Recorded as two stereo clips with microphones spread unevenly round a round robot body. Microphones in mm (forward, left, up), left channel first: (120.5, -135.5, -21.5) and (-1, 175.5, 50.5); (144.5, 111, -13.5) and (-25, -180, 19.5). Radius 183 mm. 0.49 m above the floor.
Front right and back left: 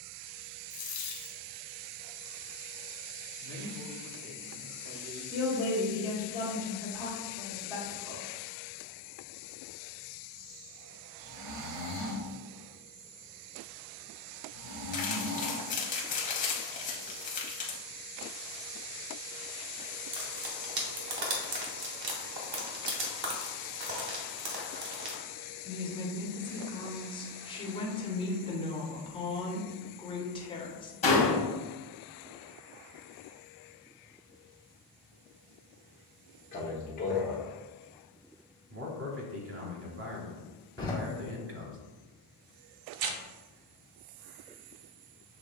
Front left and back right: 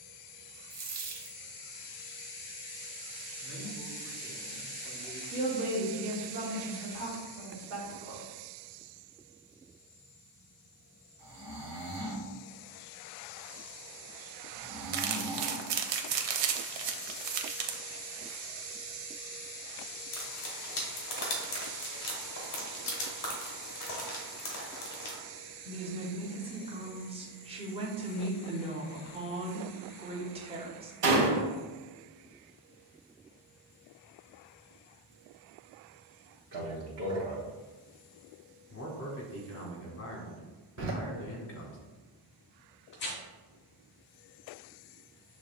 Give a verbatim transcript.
The old lady began to rummage in her pocket for her spectacles. These magnificent arms, she went to meet the gnome on Great Terrace. More perfect economic environment, higher the income.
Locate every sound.
0.7 s a dropped coin: 75° right, 1.4 m
3.4 s a man speaking: 105° left, 1.2 m
5.3 s a woman speaking: 135° right, 1.2 m
11.2 s snoring: 95° left, 1.7 m
14.9 s crumpling: 140° right, 0.5 m
20.1 s frying: 95° left, 1.1 m
25.6 s a woman speaking: 55° right, 0.8 m
31.0 s a door slam: 140° right, 1.7 m
36.5 s a man speaking: 100° right, 0.9 m
38.7 s a man speaking: 65° left, 1.1 m
40.8 s a door slam: 105° right, 0.9 m
42.9 s tearing paper: 120° left, 0.5 m